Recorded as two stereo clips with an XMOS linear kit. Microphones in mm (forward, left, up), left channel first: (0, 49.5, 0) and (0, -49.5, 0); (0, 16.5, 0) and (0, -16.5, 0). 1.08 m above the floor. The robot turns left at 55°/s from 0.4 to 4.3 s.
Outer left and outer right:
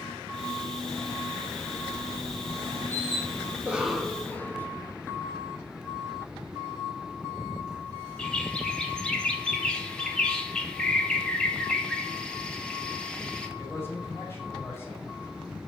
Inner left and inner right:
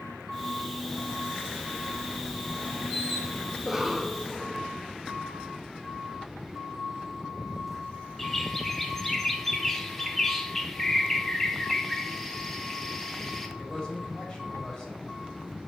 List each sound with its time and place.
1.6 s a squeak: 85° right, 4 m; by 3.4 s 175° left, 4 m
3.5 s a cough: 155° right, 1.4 m; by 4.7 s 160° left, 1.4 m
8.2 s a bird: 10° left (ahead or behind), 1.4 m
13.6 s a man speaking: 25° left (ahead or behind), 5 m